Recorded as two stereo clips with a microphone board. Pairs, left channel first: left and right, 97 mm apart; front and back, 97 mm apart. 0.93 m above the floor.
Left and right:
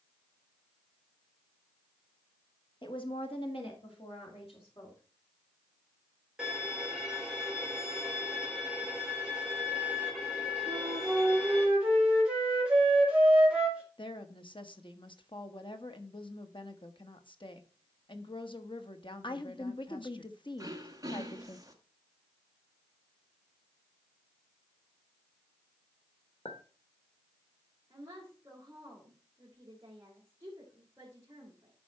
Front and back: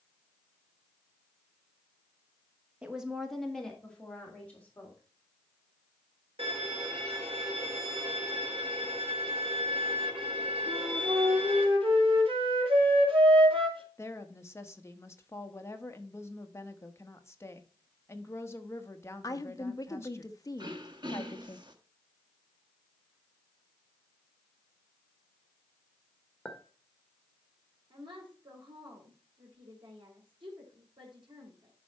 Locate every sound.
2.8 s a woman speaking: 105° left, 1.3 m; by 5.0 s 75° left, 3.5 m
6.4 s a violin: 175° right, 4 m
10.7 s a flute: 170° right, 3 m
14.0 s a woman speaking: 60° left, 1.1 m
19.2 s a woman speaking: 55° left, 0.9 m
20.6 s throat clearing: 140° right, 1.1 m
26.4 s a clink: 85° left, 1.6 m
27.9 s a woman speaking: 155° right, 3 m